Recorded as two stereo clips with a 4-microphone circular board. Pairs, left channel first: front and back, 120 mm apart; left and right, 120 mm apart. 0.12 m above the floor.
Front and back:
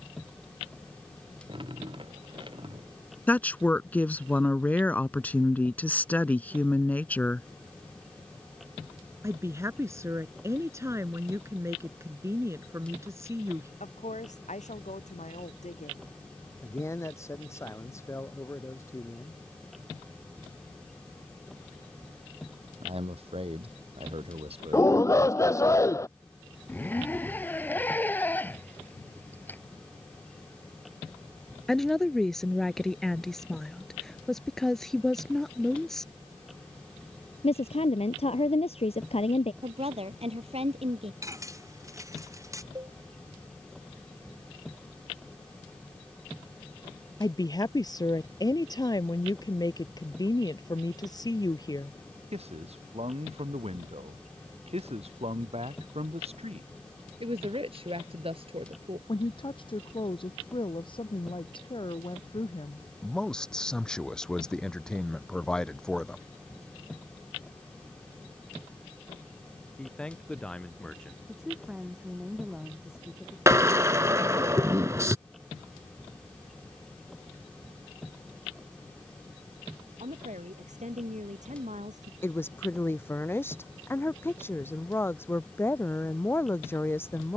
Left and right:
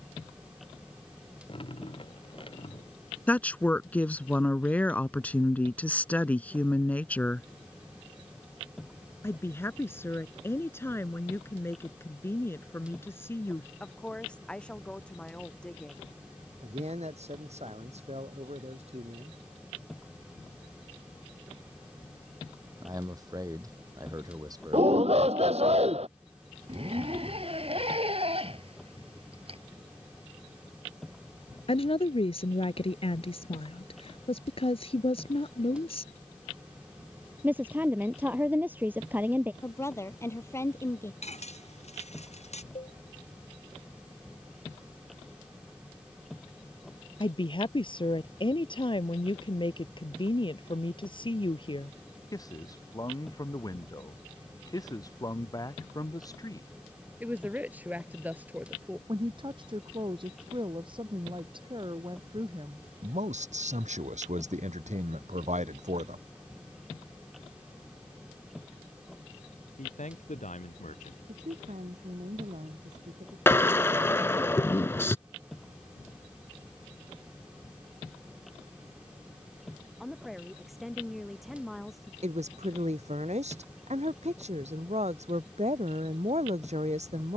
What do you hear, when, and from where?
1.5 s dripping: 135° left
3.3 s a woman speaking: 40° left
9.2 s a woman speaking: 140° left
13.8 s a woman speaking: 10° left
16.6 s a man speaking: 65° right
22.8 s a man speaking: 150° right
24.7 s a shout: 65° right
26.7 s a zipper: 70° right
31.7 s a woman speaking: 85° left
37.4 s a woman speaking: 15° right
39.6 s a woman speaking: 155° left
41.2 s cutlery clinking: 115° left
42.8 s a cowbell: 125° left
47.2 s a woman speaking: 50° left
52.3 s a man speaking: 150° left
57.2 s a woman speaking: 165° right
59.1 s a woman speaking: 45° right
63.0 s a man speaking: 85° right
69.8 s a man speaking: 80° left
71.3 s a woman speaking: 95° right
73.5 s a drill: 140° left
80.0 s a woman speaking: straight behind
82.2 s a woman speaking: 70° right